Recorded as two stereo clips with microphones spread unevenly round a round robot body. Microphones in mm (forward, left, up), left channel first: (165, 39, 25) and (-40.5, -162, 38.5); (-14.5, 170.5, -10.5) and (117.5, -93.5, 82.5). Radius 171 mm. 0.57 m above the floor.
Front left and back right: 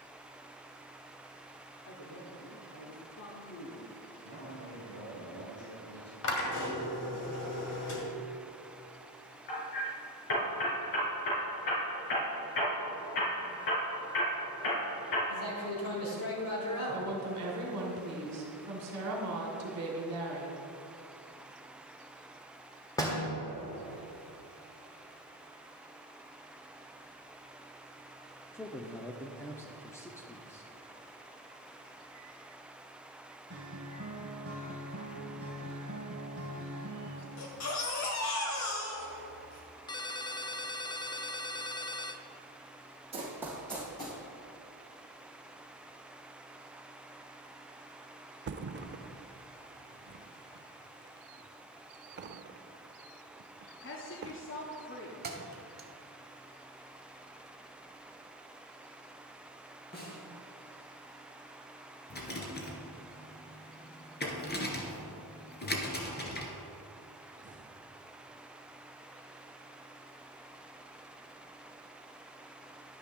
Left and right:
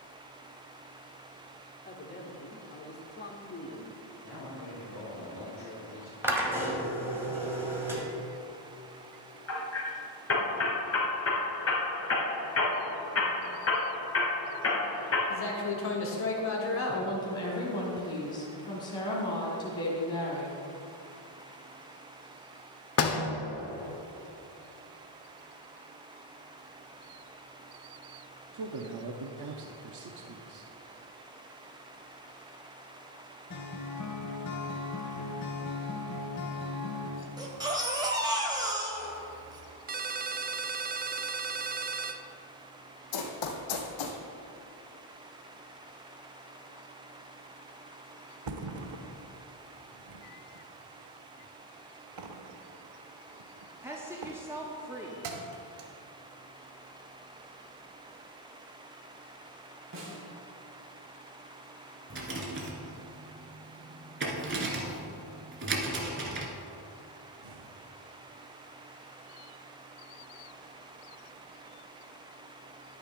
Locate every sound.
1.9 s a man speaking: 85° left, 1.6 m
4.2 s a man speaking: 80° left, 4 m
6.2 s a drill: 20° left, 2 m
9.5 s hammering: 75° left, 3.5 m
15.3 s a man speaking: 85° left, 2.5 m
16.9 s a woman speaking: 175° right, 1.9 m
23.0 s a door slam: 120° left, 1.3 m
28.5 s a man speaking: 35° right, 0.9 m
33.5 s a guitar: 160° left, 1.0 m
37.4 s a baby crying: 15° left, 1.8 m
39.9 s a ringtone: straight ahead, 0.5 m
43.1 s running footsteps: 150° left, 1.4 m; by 44.2 s 120° left, 1.8 m
48.5 s a thud: 80° right, 0.6 m
53.8 s a woman speaking: 35° left, 1.1 m
55.2 s a thud: 75° right, 1.4 m
59.9 s a snare drum: 10° right, 3.5 m
62.1 s a rattle: 15° right, 2 m
67.4 s an explosion: 70° right, 0.8 m